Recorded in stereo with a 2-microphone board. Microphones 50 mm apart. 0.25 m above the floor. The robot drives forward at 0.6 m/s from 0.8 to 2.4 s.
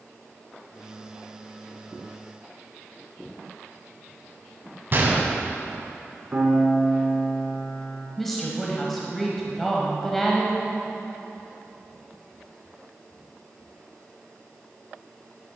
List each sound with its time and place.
4.9 s a gunshot: 45° right (ahead or behind), 1.4 m
6.3 s a piano: 35° right (ahead or behind), 1.8 m
8.2 s a woman speaking: 5° left (ahead or behind), 1.0 m